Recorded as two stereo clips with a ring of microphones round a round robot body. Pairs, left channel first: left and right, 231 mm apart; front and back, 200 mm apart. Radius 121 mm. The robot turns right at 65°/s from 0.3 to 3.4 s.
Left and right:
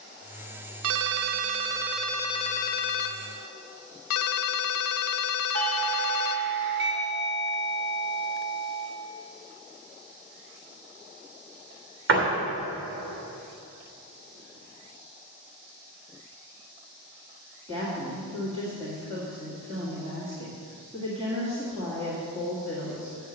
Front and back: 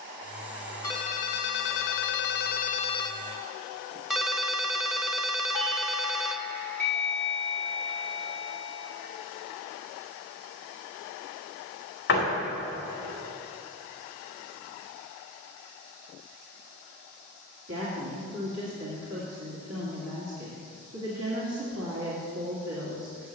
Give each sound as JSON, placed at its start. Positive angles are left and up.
{"t": 0.8, "sound": "a ringtone", "azimuth_deg": -75, "distance_m": 0.5}
{"t": 5.5, "sound": "a doorbell", "azimuth_deg": -80, "distance_m": 1.7}
{"t": 12.1, "sound": "a door slam", "azimuth_deg": -50, "distance_m": 2.0}
{"t": 17.7, "sound": "a woman speaking", "azimuth_deg": -155, "distance_m": 2.0}